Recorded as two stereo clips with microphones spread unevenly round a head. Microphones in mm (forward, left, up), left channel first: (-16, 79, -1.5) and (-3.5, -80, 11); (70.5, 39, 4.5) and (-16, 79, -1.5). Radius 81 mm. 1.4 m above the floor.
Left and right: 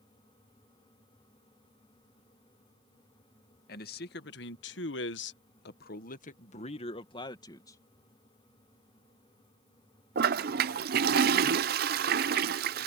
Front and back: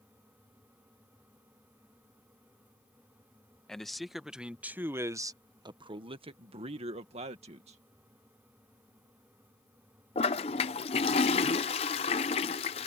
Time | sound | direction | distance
3.7 | a man speaking | 60° left | ?
10.2 | a toilet flushing | 55° right | ?